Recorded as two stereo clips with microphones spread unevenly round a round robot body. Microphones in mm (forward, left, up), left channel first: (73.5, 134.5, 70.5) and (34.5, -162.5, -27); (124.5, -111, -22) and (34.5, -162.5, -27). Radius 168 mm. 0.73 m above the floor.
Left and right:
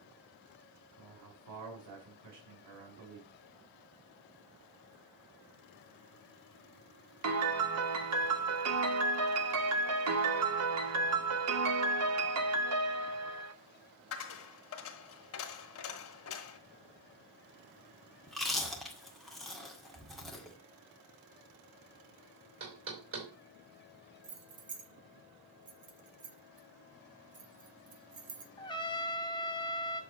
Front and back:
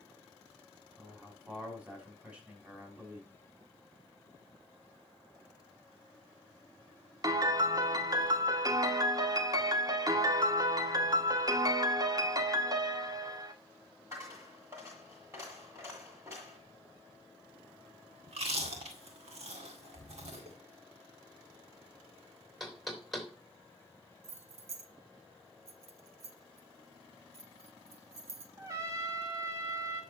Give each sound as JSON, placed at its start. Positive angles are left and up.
{"t": 1.0, "sound": "a man speaking", "azimuth_deg": -75, "distance_m": 6.0}
{"t": 7.2, "sound": "a piano", "azimuth_deg": -100, "distance_m": 1.8}
{"t": 14.1, "sound": "a dropped coin", "azimuth_deg": 130, "distance_m": 1.5}
{"t": 18.3, "sound": "chewing", "azimuth_deg": 180, "distance_m": 1.7}
{"t": 22.6, "sound": "knocking", "azimuth_deg": -60, "distance_m": 4.0}
{"t": 24.2, "sound": "keys jangling", "azimuth_deg": -155, "distance_m": 1.4}
{"t": 28.6, "sound": "a trumpet", "azimuth_deg": 175, "distance_m": 1.2}